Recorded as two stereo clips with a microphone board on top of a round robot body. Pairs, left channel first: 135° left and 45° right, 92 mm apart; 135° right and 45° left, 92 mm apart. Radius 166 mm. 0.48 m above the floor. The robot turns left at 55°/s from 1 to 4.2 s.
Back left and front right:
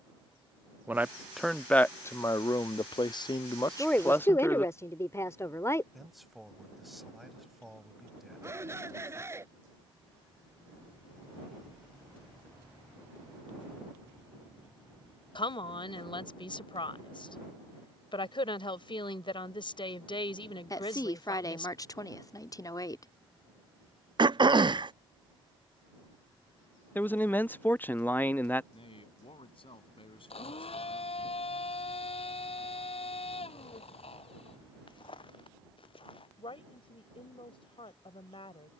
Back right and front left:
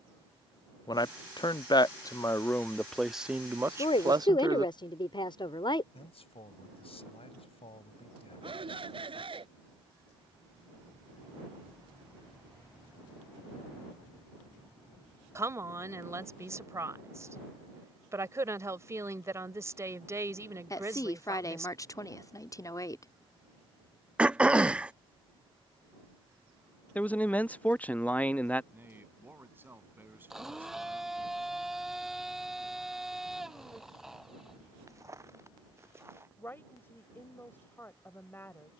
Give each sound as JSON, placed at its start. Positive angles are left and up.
{"t": 0.9, "sound": "a man speaking", "azimuth_deg": -110}
{"t": 3.7, "sound": "a woman speaking", "azimuth_deg": -135}
{"t": 5.9, "sound": "a man speaking", "azimuth_deg": -135}
{"t": 8.4, "sound": "a shout", "azimuth_deg": 15}
{"t": 15.3, "sound": "a woman speaking", "azimuth_deg": 105}
{"t": 20.7, "sound": "a woman speaking", "azimuth_deg": 180}
{"t": 24.2, "sound": "throat clearing", "azimuth_deg": -30}
{"t": 26.9, "sound": "a man speaking", "azimuth_deg": 175}
{"t": 28.7, "sound": "a man speaking", "azimuth_deg": 115}
{"t": 30.3, "sound": "a blender", "azimuth_deg": 130}
{"t": 34.9, "sound": "footsteps", "azimuth_deg": 100}
{"t": 36.4, "sound": "a woman speaking", "azimuth_deg": 155}